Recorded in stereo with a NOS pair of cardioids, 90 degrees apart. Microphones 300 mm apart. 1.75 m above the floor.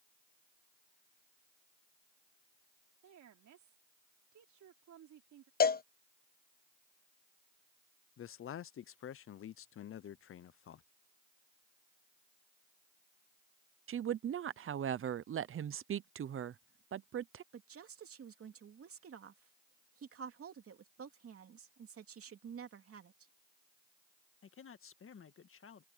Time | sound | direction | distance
3.0 | a woman speaking | 70° right | ?
5.6 | a cowbell | 30° left | ?
8.2 | a man speaking | 45° left | ?
13.9 | a woman speaking | 45° right | ?
17.5 | a woman speaking | 50° right | ?
24.4 | a man speaking | 45° left | ?